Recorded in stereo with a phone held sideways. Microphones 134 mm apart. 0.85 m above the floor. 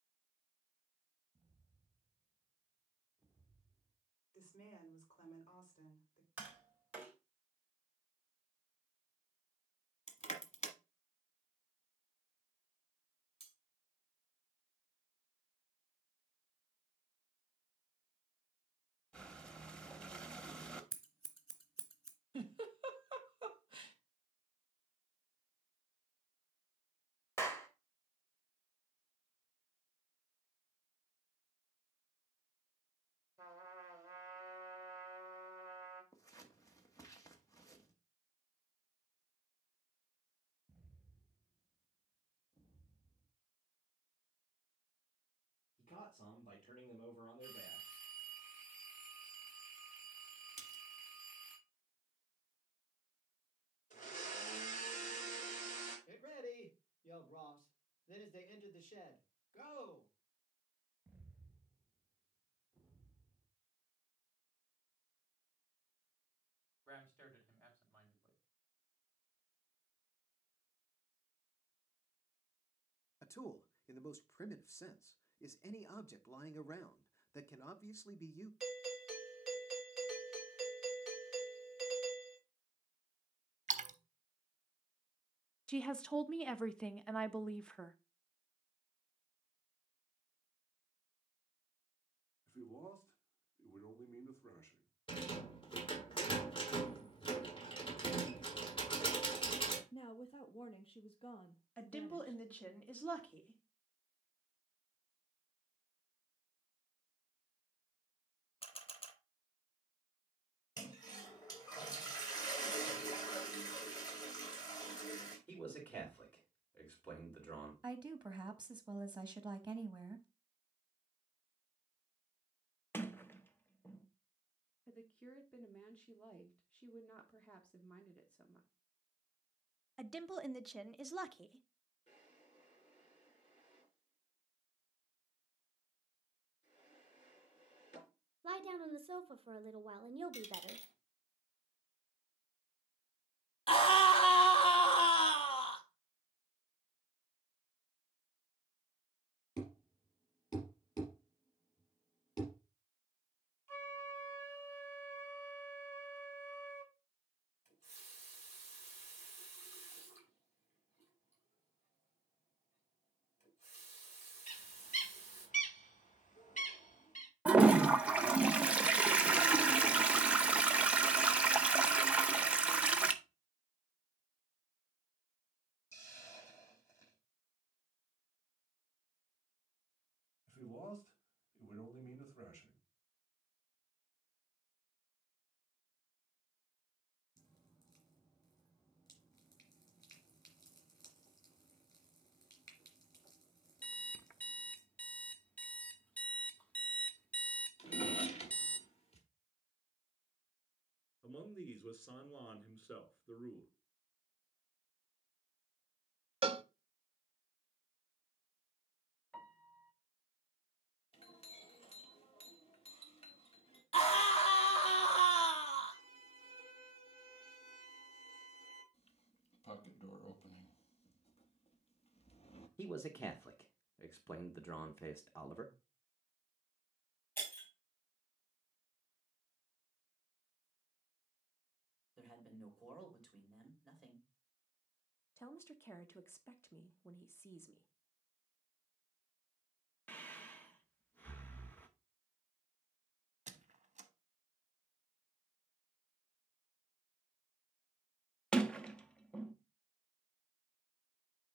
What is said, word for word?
This man was Clement Austin. The He caught some by turning them over on their back. Get ready, yelled Ross. Then as they entered the shed, go! Graham stared at him absent-mindedly. A tool, in the most primitive sense, is any object lying around that can obviously be used. She has told me everything, and I believe her. If he lost, it would only mean a thrashing. Now, without warning, she was gone. A dimple in the chin is lucky. He was a Catholic, explained the Drawn. I do, perhaps, as well as I should like anywhere. Had the curate been a man she liked, she would not perhaps have minded it so much. A dimple in the chin is lucky. Lie down on the sofa for a little while and you'll be better. If he lost, it would only mean a thrashing. Among these was San Juan himself, the ruler. Pocket door opening. He was a Catholic, explained the drawn-faced Oliver. There had been no quarrel between them, nothing. Tell Mister Carrot to expect me when he sees me.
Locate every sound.
1.4 s footsteps: 25° right (ahead or behind), 2.5 m; by 4.0 s 15° left (ahead or behind), 1.7 m
4.3 s a woman speaking: 65° left (ahead or behind), 3.5 m
6.4 s tapping: 10° right (ahead or behind), 3 m
10.1 s crushing: 60° left (ahead or behind), 1.3 m
13.4 s cutlery clinking: 45° left (ahead or behind), 4 m
19.1 s breathing: 5° left (ahead or behind), 0.9 m
20.9 s scissors: 5° left (ahead or behind), 1.3 m
22.3 s a giggle: 40° right (ahead or behind), 1.0 m
27.4 s a clap: 20° left (ahead or behind), 1.1 m
33.4 s a trumpet: 25° right (ahead or behind), 1.8 m
36.1 s scissors: 25° left (ahead or behind), 1.2 m
40.7 s footsteps: 10° right (ahead or behind), 1.0 m; by 43.3 s 45° left (ahead or behind), 2.5 m
45.8 s a man speaking: 70° left (ahead or behind), 2.5 m
47.4 s a phone ringing: 40° left (ahead or behind), 4.5 m
50.6 s a splash: 60° right (ahead or behind), 0.9 m
53.9 s a blender: 65° left (ahead or behind), 3 m
56.1 s a man speaking: 80° left, 2.5 m
61.1 s footsteps: 15° right (ahead or behind), 0.9 m; by 63.5 s centre (ahead or behind), 3 m
66.9 s a man speaking: 15° left (ahead or behind), 3.5 m
73.2 s a man speaking: 20° left (ahead or behind), 0.6 m
78.6 s a doorbell: centre (ahead or behind), 3 m
83.7 s a splash: 60° right (ahead or behind), 0.7 m
85.7 s a woman speaking: 5° left (ahead or behind), 0.6 m
92.5 s a man speaking: 20° left (ahead or behind), 1.9 m
95.1 s a rattle: 40° left (ahead or behind), 1.4 m
99.9 s a woman speaking: 45° left (ahead or behind), 0.7 m
101.8 s a woman speaking: 10° left (ahead or behind), 1.6 m
108.6 s a camera shutter: 45° left (ahead or behind), 1.2 m
110.8 s a toilet flushing: 30° left (ahead or behind), 1.9 m
115.5 s a man speaking: 10° left (ahead or behind), 3.5 m
117.8 s a woman speaking: 10° right (ahead or behind), 0.7 m
122.9 s a sliding door: 15° left (ahead or behind), 0.6 m
124.9 s a woman speaking: 10° left (ahead or behind), 1.0 m
130.0 s a woman speaking: centre (ahead or behind), 0.6 m
132.1 s a drawer: 50° left (ahead or behind), 4.5 m
138.4 s a woman speaking: 45° right (ahead or behind), 0.7 m
140.3 s a dropped coin: 55° left (ahead or behind), 1.0 m
143.7 s a scream: 45° left (ahead or behind), 1.2 m
149.6 s a thud: 30° left (ahead or behind), 3.5 m
153.7 s a flute: 20° left (ahead or behind), 1.5 m
157.7 s a running tap: 60° left (ahead or behind), 4.5 m
164.5 s a bird: 65° left (ahead or behind), 1.5 m
167.4 s a toilet flushing: 10° right (ahead or behind), 0.6 m
175.9 s a hiss: 25° left (ahead or behind), 5 m
180.5 s a man speaking: 65° left (ahead or behind), 4 m
187.4 s dripping: 25° left (ahead or behind), 3 m
193.8 s an alarm clock: 10° left (ahead or behind), 0.5 m
197.8 s a drawer: 50° left (ahead or behind), 1.2 m
201.2 s a man speaking: 15° left (ahead or behind), 2.0 m
206.4 s a cowbell: 45° right (ahead or behind), 0.5 m
209.3 s a piano: 10° left (ahead or behind), 1.0 m
211.1 s a clink: 45° left (ahead or behind), 1.4 m
213.9 s a scream: 50° left (ahead or behind), 1.5 m
215.9 s a violin: 45° left (ahead or behind), 1.9 m
218.9 s a sliding door: 50° left (ahead or behind), 0.7 m
222.8 s a man speaking: 20° left (ahead or behind), 0.7 m
227.4 s breaking glass: 20° left (ahead or behind), 3 m
232.2 s a man speaking: centre (ahead or behind), 3 m
235.4 s a woman speaking: 20° left (ahead or behind), 0.8 m
240.1 s breathing: 15° left (ahead or behind), 0.8 m
243.5 s a squeak: 60° right (ahead or behind), 0.8 m
248.5 s a sliding door: 5° left (ahead or behind), 0.6 m